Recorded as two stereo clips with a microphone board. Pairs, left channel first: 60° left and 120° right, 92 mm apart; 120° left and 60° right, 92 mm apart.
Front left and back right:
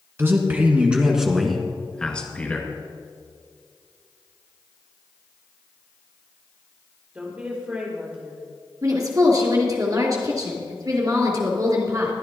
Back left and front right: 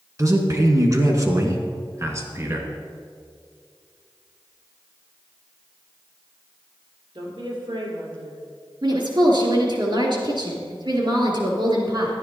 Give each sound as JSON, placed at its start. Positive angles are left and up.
{"t": 0.2, "sound": "a man speaking", "azimuth_deg": -75, "distance_m": 1.7}
{"t": 7.2, "sound": "a woman speaking", "azimuth_deg": -45, "distance_m": 4.0}
{"t": 8.8, "sound": "a woman speaking", "azimuth_deg": -80, "distance_m": 3.0}